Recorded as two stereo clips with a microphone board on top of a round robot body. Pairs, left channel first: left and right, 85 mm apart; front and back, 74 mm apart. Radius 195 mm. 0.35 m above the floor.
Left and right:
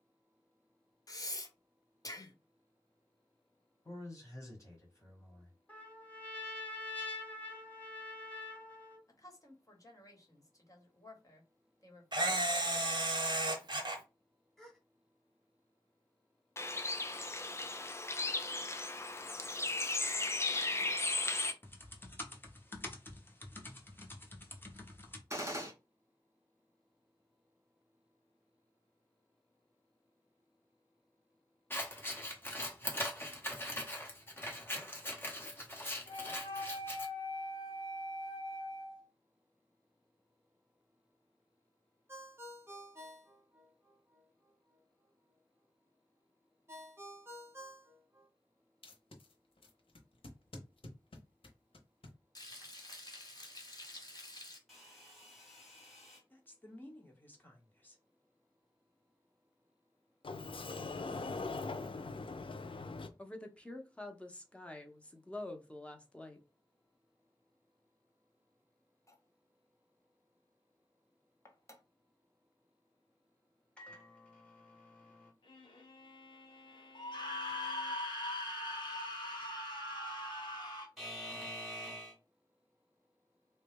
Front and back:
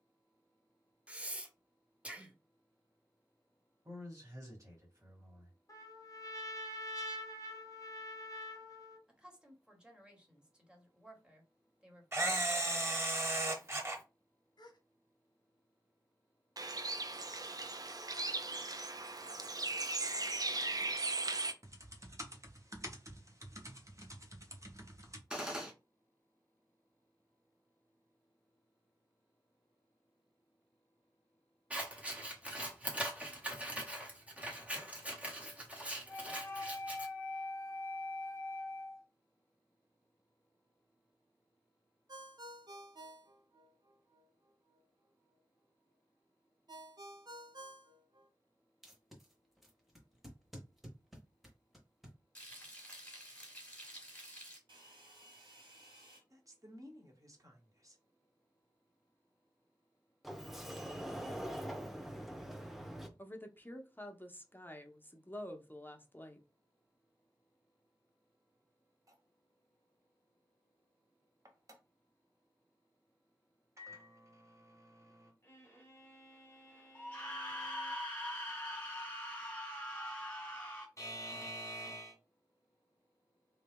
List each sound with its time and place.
1.1 s breathing: 110° left, 0.9 m
3.9 s a man speaking: 145° left, 1.8 m
5.7 s a trumpet: 20° left, 1.7 m
9.1 s a woman speaking: 105° left, 1.7 m
12.1 s a camera shutter: 125° right, 0.8 m
14.6 s a gasp: 5° left, 1.1 m
16.6 s a bird: 150° left, 0.6 m
21.6 s typing on a keyboard: 150° left, 1.0 m
25.3 s a gunshot: 115° right, 1.6 m
31.7 s scissors: 125° left, 1.5 m
36.1 s a flute: 65° left, 1.4 m
42.1 s a ringtone: 150° right, 0.7 m
48.8 s tape being pulled: 90° left, 0.9 m
52.4 s frying: 70° left, 2 m
54.7 s a hair dryer: straight behind, 1.8 m
56.3 s a woman speaking: 155° left, 1.5 m
60.2 s a sliding door: 95° left, 0.6 m
63.2 s a woman speaking: 30° left, 1.0 m
69.1 s cutlery clinking: 145° left, 1.0 m
73.8 s a microwave: 160° left, 1.4 m
75.4 s a violin: 65° left, 0.6 m
77.0 s a scream: 70° left, 2.0 m
81.0 s a buzzer: 5° left, 1.7 m